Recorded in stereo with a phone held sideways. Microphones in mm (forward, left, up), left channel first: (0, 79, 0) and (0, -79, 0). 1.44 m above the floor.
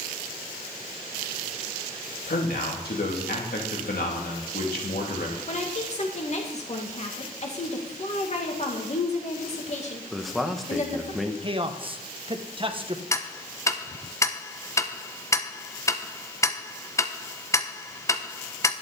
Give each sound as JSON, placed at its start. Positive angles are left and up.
{"t": 2.3, "sound": "a man speaking", "side_deg": 75, "distance_m": 3.0}
{"t": 5.5, "sound": "a woman speaking", "side_deg": 45, "distance_m": 2.0}
{"t": 10.1, "sound": "a man speaking", "side_deg": 0, "distance_m": 1.2}
{"t": 11.4, "sound": "a man speaking", "side_deg": -35, "distance_m": 1.1}
{"t": 13.1, "sound": "ticking", "side_deg": 20, "distance_m": 0.7}